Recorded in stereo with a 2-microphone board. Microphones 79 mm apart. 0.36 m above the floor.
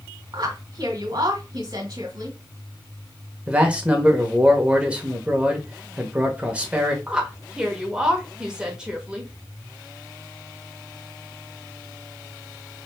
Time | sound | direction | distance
0.3 | a woman speaking | 55° right (ahead or behind) | 1.3 m
3.5 | a man speaking | 15° right (ahead or behind) | 1.0 m
7.1 | a woman speaking | 10° right (ahead or behind) | 1.2 m